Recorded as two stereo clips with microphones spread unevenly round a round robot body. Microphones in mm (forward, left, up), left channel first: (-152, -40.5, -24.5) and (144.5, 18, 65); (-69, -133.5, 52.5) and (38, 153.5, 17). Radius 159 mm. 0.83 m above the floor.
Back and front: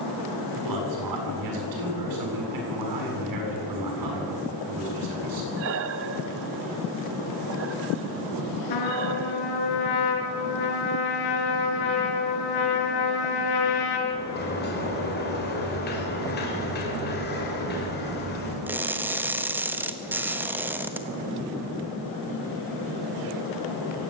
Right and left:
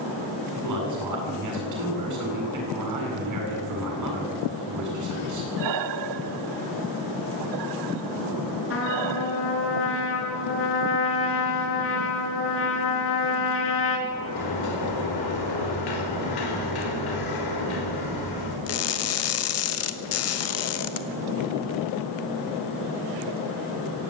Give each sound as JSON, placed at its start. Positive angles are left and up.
{"t": 0.5, "sound": "a man speaking", "azimuth_deg": 35, "distance_m": 8.0}
{"t": 5.6, "sound": "breathing", "azimuth_deg": 40, "distance_m": 0.7}
{"t": 8.7, "sound": "a trumpet", "azimuth_deg": -160, "distance_m": 3.5}
{"t": 14.1, "sound": "a sliding door", "azimuth_deg": -115, "distance_m": 4.0}
{"t": 18.7, "sound": "crushing", "azimuth_deg": -90, "distance_m": 1.3}